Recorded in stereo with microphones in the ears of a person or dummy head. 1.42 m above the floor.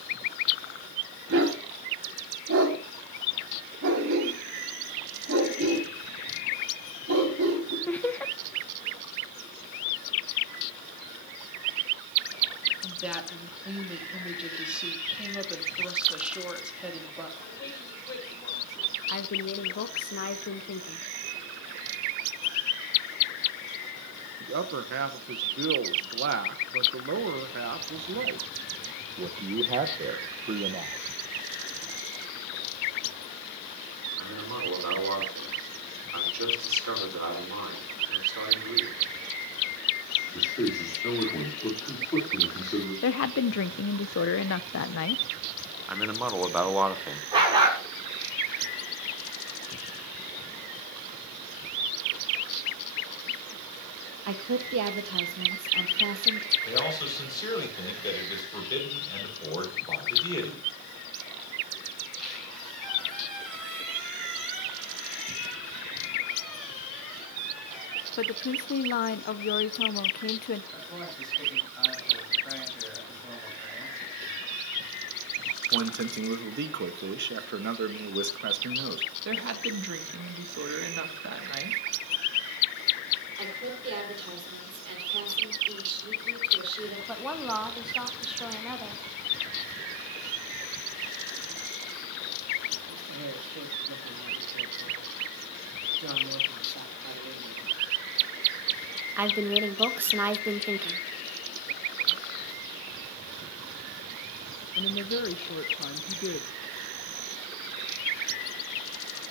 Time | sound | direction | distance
1.3 | a dog barking | 65° right (ahead or behind) | 4.5 m
7.9 | laughter | 5° left (ahead or behind) | 0.6 m
12.8 | a woman speaking | 5° right (ahead or behind) | 2.5 m
17.4 | a woman speaking | 20° left (ahead or behind) | 5 m
19.1 | a woman speaking | 45° left (ahead or behind) | 0.8 m
24.4 | a man speaking | 55° right (ahead or behind) | 1.0 m
29.2 | a man speaking | 35° right (ahead or behind) | 1.0 m
34.2 | a man speaking | 80° right | 4 m
40.3 | a man speaking | 15° left (ahead or behind) | 3 m
43.0 | a woman speaking | 70° left (ahead or behind) | 0.6 m
45.9 | a man speaking | 10° right (ahead or behind) | 0.7 m
47.3 | a dog barking | 30° right (ahead or behind) | 7 m
54.3 | a woman speaking | 70° right (ahead or behind) | 1.3 m
56.6 | a man speaking | 25° left (ahead or behind) | 5.5 m
62.0 | a squeak | 5° left (ahead or behind) | 9 m
68.2 | a woman speaking | 45° left (ahead or behind) | 0.6 m
70.7 | a man speaking | 5° left (ahead or behind) | 8.5 m
75.7 | a man speaking | 60° right (ahead or behind) | 1.2 m
79.2 | a woman speaking | 60° right (ahead or behind) | 2 m
83.4 | a woman speaking | 25° right (ahead or behind) | 5 m
87.1 | a woman speaking | 5° right (ahead or behind) | 1.3 m
92.9 | a man speaking | 80° right | 2.5 m
99.2 | a woman speaking | 10° right (ahead or behind) | 1.2 m
104.8 | a woman speaking | 50° left (ahead or behind) | 0.8 m